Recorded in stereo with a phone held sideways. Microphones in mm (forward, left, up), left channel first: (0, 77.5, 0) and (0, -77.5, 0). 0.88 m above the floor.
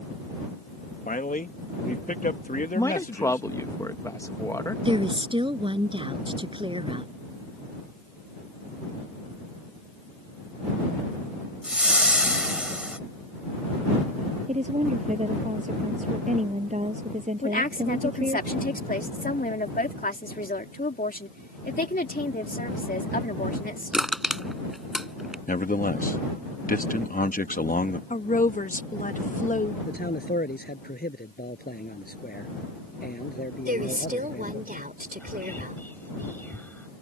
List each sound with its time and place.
1.1 s a man speaking: 60° left (ahead or behind)
2.8 s a man speaking: 20° left (ahead or behind)
4.8 s a woman speaking: 35° right (ahead or behind)
11.6 s a whoosh: 5° right (ahead or behind)
14.5 s a woman speaking: 50° right (ahead or behind)
17.4 s a woman speaking: 70° left (ahead or behind)
23.9 s crushing: 5° right (ahead or behind)
25.5 s a man speaking: 65° left (ahead or behind)
28.1 s a woman speaking: 55° left (ahead or behind)
29.8 s a man speaking: 85° left
33.7 s a woman speaking: 70° right (ahead or behind)
35.2 s whispering: 10° left (ahead or behind)